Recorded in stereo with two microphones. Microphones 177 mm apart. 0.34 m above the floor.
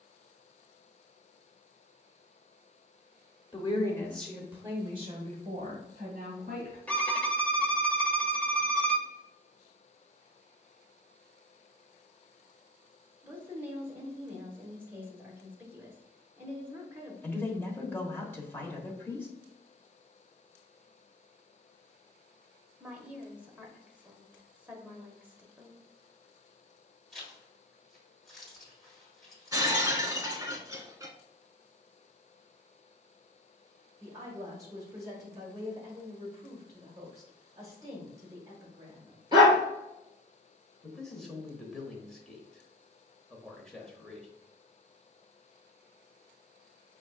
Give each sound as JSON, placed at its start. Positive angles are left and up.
{"t": 3.5, "sound": "a woman speaking", "side_deg": 30, "distance_m": 0.9}
{"t": 6.9, "sound": "a violin", "side_deg": 10, "distance_m": 0.6}
{"t": 13.2, "sound": "a woman speaking", "side_deg": -10, "distance_m": 1.2}
{"t": 17.2, "sound": "a man speaking", "side_deg": 10, "distance_m": 0.9}
{"t": 22.8, "sound": "a woman speaking", "side_deg": -5, "distance_m": 1.0}
{"t": 27.1, "sound": "a zipper", "side_deg": 5, "distance_m": 1.6}
{"t": 29.5, "sound": "breaking glass", "side_deg": -20, "distance_m": 0.6}
{"t": 34.0, "sound": "a woman speaking", "side_deg": -20, "distance_m": 1.3}
{"t": 39.3, "sound": "a dog barking", "side_deg": -25, "distance_m": 2.0}
{"t": 40.8, "sound": "a man speaking", "side_deg": 0, "distance_m": 1.1}